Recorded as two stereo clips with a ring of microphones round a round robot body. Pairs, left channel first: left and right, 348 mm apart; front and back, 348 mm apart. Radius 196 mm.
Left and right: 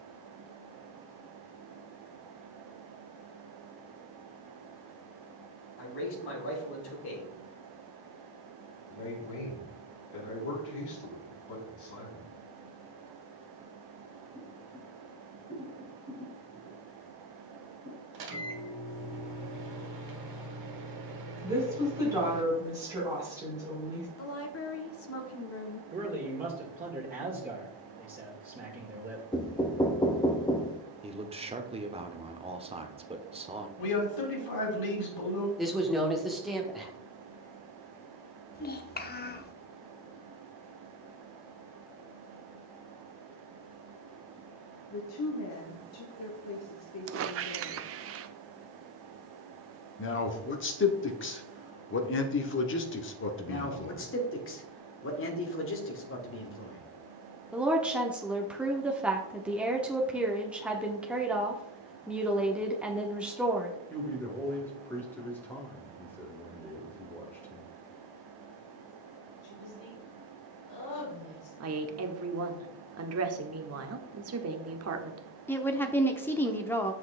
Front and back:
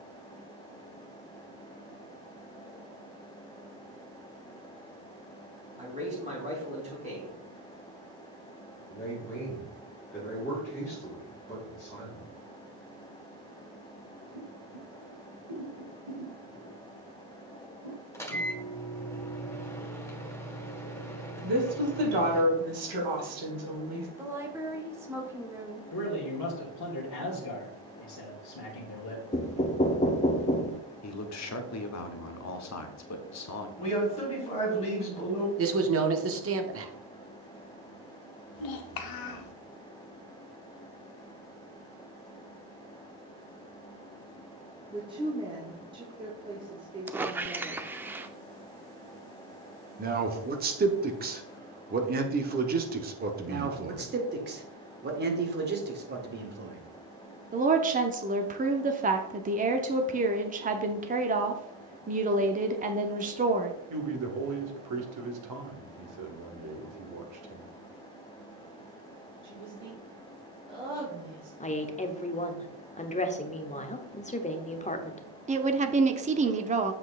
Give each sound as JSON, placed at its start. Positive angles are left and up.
{"t": 5.8, "sound": "a man speaking", "azimuth_deg": 110, "distance_m": 3.5}
{"t": 8.9, "sound": "a man speaking", "azimuth_deg": 80, "distance_m": 3.5}
{"t": 14.3, "sound": "boiling", "azimuth_deg": -145, "distance_m": 4.0}
{"t": 18.1, "sound": "a microwave", "azimuth_deg": -80, "distance_m": 1.9}
{"t": 21.4, "sound": "a woman speaking", "azimuth_deg": -170, "distance_m": 4.0}
{"t": 24.2, "sound": "a woman speaking", "azimuth_deg": 100, "distance_m": 1.2}
{"t": 25.9, "sound": "a man speaking", "azimuth_deg": -25, "distance_m": 1.8}
{"t": 29.3, "sound": "knocking", "azimuth_deg": 30, "distance_m": 0.7}
{"t": 31.0, "sound": "a man speaking", "azimuth_deg": -20, "distance_m": 1.2}
{"t": 33.8, "sound": "a man speaking", "azimuth_deg": 75, "distance_m": 3.0}
{"t": 35.6, "sound": "a man speaking", "azimuth_deg": 180, "distance_m": 1.2}
{"t": 38.5, "sound": "a child speaking", "azimuth_deg": 25, "distance_m": 1.0}
{"t": 44.9, "sound": "a woman speaking", "azimuth_deg": 110, "distance_m": 1.0}
{"t": 47.1, "sound": "a squeak", "azimuth_deg": -100, "distance_m": 0.6}
{"t": 50.0, "sound": "a man speaking", "azimuth_deg": 130, "distance_m": 1.0}
{"t": 53.5, "sound": "a man speaking", "azimuth_deg": 130, "distance_m": 1.5}
{"t": 57.5, "sound": "a woman speaking", "azimuth_deg": -170, "distance_m": 0.8}
{"t": 63.9, "sound": "a man speaking", "azimuth_deg": 175, "distance_m": 1.7}
{"t": 69.4, "sound": "a woman speaking", "azimuth_deg": 105, "distance_m": 3.0}
{"t": 71.6, "sound": "a woman speaking", "azimuth_deg": -65, "distance_m": 1.1}
{"t": 75.5, "sound": "a woman speaking", "azimuth_deg": 160, "distance_m": 0.7}